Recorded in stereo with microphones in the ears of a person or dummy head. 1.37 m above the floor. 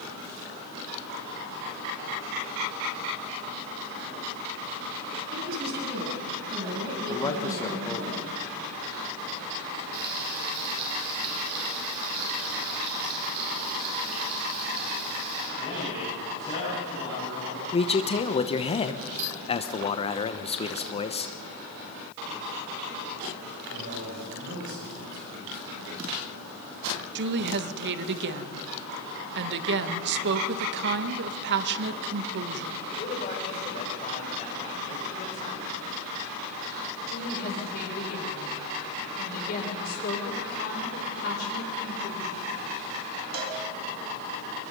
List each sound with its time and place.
5.3 s a woman speaking: 45° right (ahead or behind), 8.5 m
7.1 s a man speaking: 10° left (ahead or behind), 1.4 m
9.9 s frying: 80° right, 8.5 m
15.6 s a man speaking: 25° left (ahead or behind), 10 m
17.7 s a man speaking: 25° left (ahead or behind), 1.0 m
23.7 s a man speaking: 80° right, 7 m
27.1 s a woman speaking: 55° right (ahead or behind), 1.3 m
33.0 s a man speaking: 30° left (ahead or behind), 5 m
37.1 s a woman speaking: 50° left (ahead or behind), 5.5 m
43.3 s a cowbell: 45° right (ahead or behind), 3.5 m